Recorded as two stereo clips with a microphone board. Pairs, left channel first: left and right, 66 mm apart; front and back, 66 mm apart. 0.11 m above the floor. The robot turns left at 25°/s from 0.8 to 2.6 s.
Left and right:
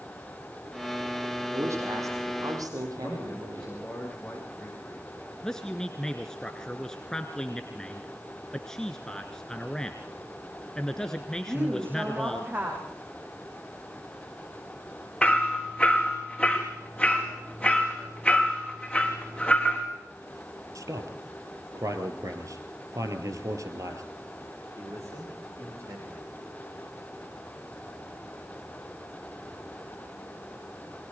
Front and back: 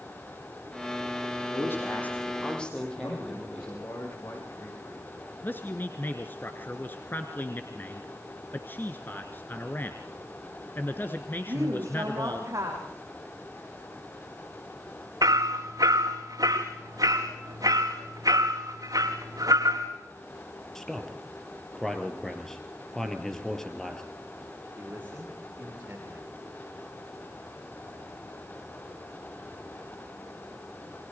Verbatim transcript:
Ghost asks, "How still can you when there's a large white tree?" This unique naval structure was promptly nicknamed a cheese box on a ramp, and the designation you was not at all... Pass. "Stop," cried old Grimes, finding his voice at last. He listened intently.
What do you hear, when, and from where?
1.5 s a man speaking: 50° right, 4 m; by 3.8 s 75° right, 4 m
2.9 s a man speaking: 5° left, 8 m
5.4 s a man speaking: 15° left, 1.4 m
11.5 s a woman speaking: 150° right, 6 m
15.2 s hammering: 170° left, 3.5 m
20.8 s a man speaking: 85° right, 2.5 m
24.8 s a man speaking: 120° right, 9 m